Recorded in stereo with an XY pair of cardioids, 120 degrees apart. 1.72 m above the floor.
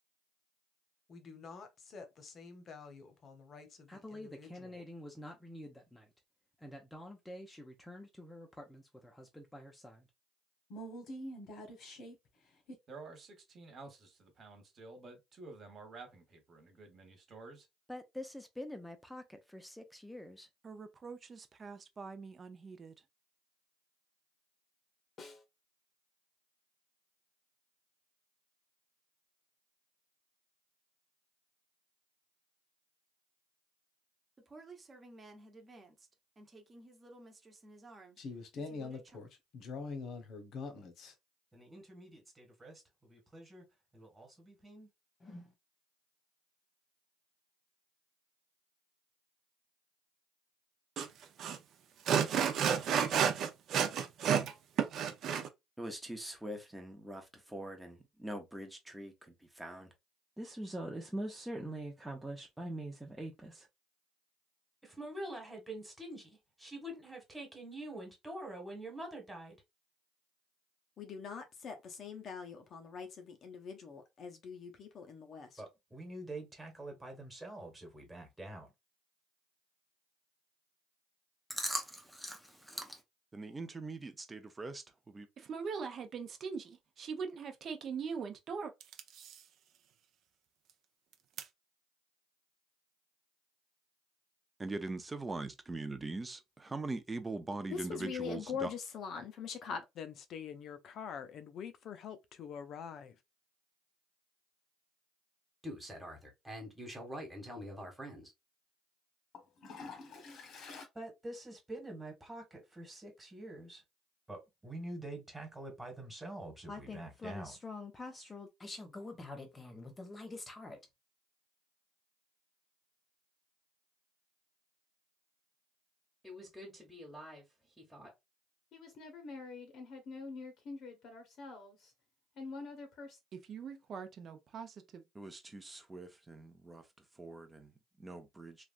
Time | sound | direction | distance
1.1 | a woman speaking | 45° left | 0.9 m
3.9 | a man speaking | 10° left | 0.6 m
10.7 | a woman speaking | 70° left | 1.0 m
12.9 | a man speaking | 40° right | 1.2 m
17.9 | a woman speaking | 5° left | 0.6 m
20.6 | a woman speaking | 30° right | 0.5 m
25.2 | a snare drum | 40° left | 0.8 m
34.4 | a woman speaking | 25° right | 1.0 m
38.2 | a man speaking | 60° left | 1.0 m
41.5 | a man speaking | 5° right | 1.5 m
45.2 | a whoosh | 30° left | 1.0 m
51.0 | sawing | 55° right | 0.6 m
55.8 | a man speaking | 5° right | 0.8 m
60.4 | a woman speaking | 5° right | 0.6 m
64.8 | a woman speaking | 5° right | 1.4 m
71.0 | a woman speaking | 50° left | 0.6 m
75.6 | a man speaking | 10° right | 1.3 m
81.5 | chewing | straight ahead | 0.7 m
83.3 | a man speaking | 20° right | 0.6 m
85.4 | a woman speaking | 45° right | 0.7 m
88.8 | tape being pulled | 60° right | 0.5 m
94.6 | a man speaking | 15° right | 0.5 m
97.7 | a woman speaking | 55° left | 0.6 m
100.0 | a woman speaking | 55° left | 0.5 m
105.6 | a man speaking | straight ahead | 1.3 m
109.3 | a toilet flushing | 60° left | 1.0 m
111.0 | a woman speaking | 10° right | 1.5 m
114.3 | a man speaking | 10° right | 1.4 m
116.7 | a woman speaking | 25° left | 0.5 m
118.6 | a woman speaking | 25° left | 1.0 m
126.2 | a woman speaking | straight ahead | 1.1 m
128.7 | a woman speaking | 65° left | 0.9 m
133.3 | a woman speaking | 45° right | 0.7 m
135.2 | a man speaking | 15° right | 0.6 m